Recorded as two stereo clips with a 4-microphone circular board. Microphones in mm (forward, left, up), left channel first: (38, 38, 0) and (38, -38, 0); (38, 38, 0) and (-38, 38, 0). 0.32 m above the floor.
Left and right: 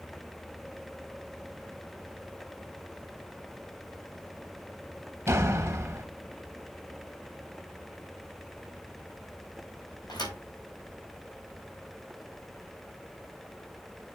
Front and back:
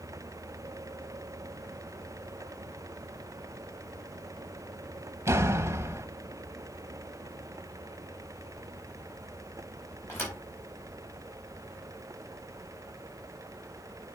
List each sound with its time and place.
5.3 s a door slam: 135° right, 1.6 m
10.1 s a thud: 60° left, 4.5 m